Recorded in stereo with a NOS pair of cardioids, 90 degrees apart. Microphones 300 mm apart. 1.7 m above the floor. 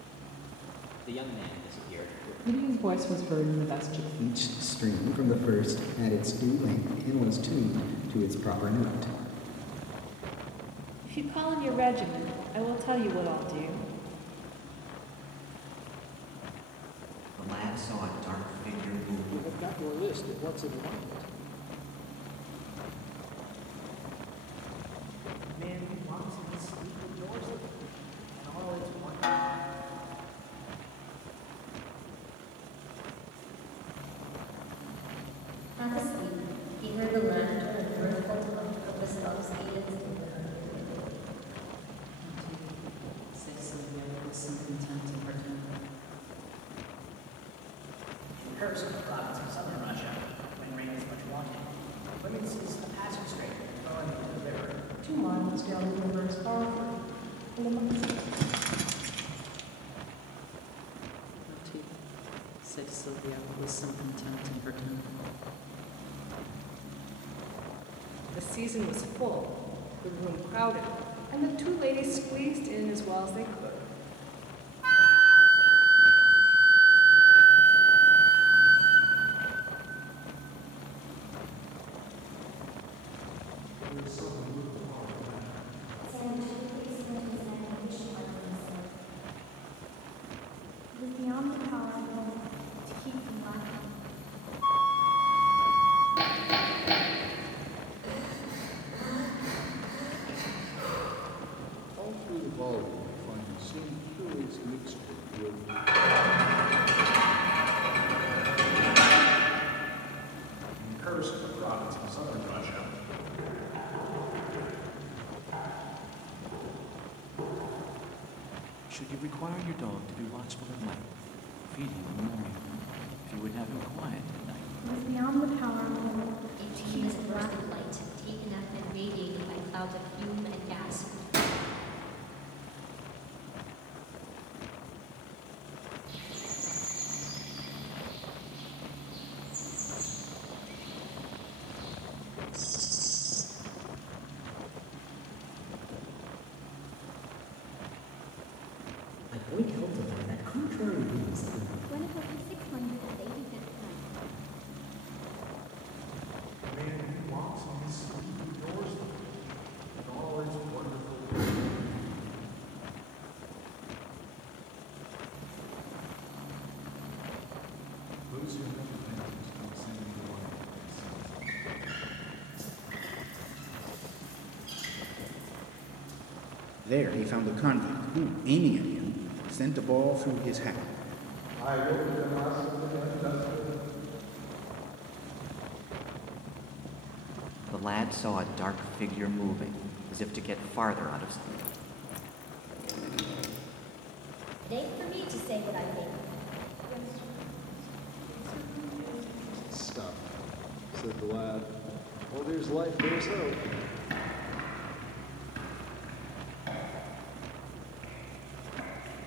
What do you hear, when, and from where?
1.1 s a man speaking: 20° left, 0.6 m
2.5 s a woman speaking: 15° right, 0.6 m
4.2 s a man speaking: 40° left, 0.9 m
11.1 s a woman speaking: 25° right, 0.8 m
17.4 s a man speaking: 70° right, 2 m
19.3 s a man speaking: 15° left, 0.8 m
25.5 s a man speaking: 60° right, 1.6 m
29.2 s a snare drum: 40° left, 1.0 m
35.8 s a woman speaking: 55° right, 3 m
42.2 s a woman speaking: 70° right, 3 m
48.4 s a man speaking: 50° right, 2 m
55.0 s a woman speaking: 55° right, 2 m
57.9 s crumpling: 40° right, 0.5 m
61.5 s a woman speaking: 45° left, 0.8 m
68.3 s a woman speaking: 35° right, 0.9 m
74.8 s a flute: 65° right, 1.5 m
83.9 s a man speaking: 65° right, 3 m
86.0 s a woman speaking: 50° right, 2.5 m
90.9 s a woman speaking: 65° right, 2.5 m
94.6 s a flute: 30° right, 1.6 m
96.2 s hammering: 10° right, 1.4 m
98.0 s breathing: 40° right, 2.5 m
102.0 s a man speaking: 20° right, 1.0 m
105.7 s a rattle: 30° right, 2 m
110.8 s a man speaking: 45° right, 2 m
113.2 s knocking: 40° right, 3 m
118.9 s a man speaking: straight ahead, 0.6 m
124.8 s a woman speaking: 30° right, 1.2 m
126.6 s a woman speaking: 55° right, 1.8 m
131.3 s a gunshot: 35° right, 0.8 m
136.1 s a bird: 65° right, 2 m
142.5 s a rattle: 50° right, 0.6 m
149.3 s a man speaking: 30° right, 1.4 m
151.9 s a woman speaking: 5° left, 0.7 m
156.6 s a man speaking: 50° right, 2 m
161.3 s an explosion: 15° right, 1.2 m
168.3 s a man speaking: 15° right, 1.6 m
171.4 s a squeak: 65° right, 3 m
176.8 s a man speaking: 35° right, 0.6 m
181.6 s a man speaking: 65° right, 2.5 m
187.7 s a man speaking: 5° left, 0.6 m
191.5 s dripping: 35° left, 0.6 m
194.6 s a woman speaking: 20° right, 1.6 m
196.8 s a woman speaking: 55° right, 2.5 m
199.7 s a man speaking: straight ahead, 0.9 m
203.0 s typing on a keyboard: 35° right, 3 m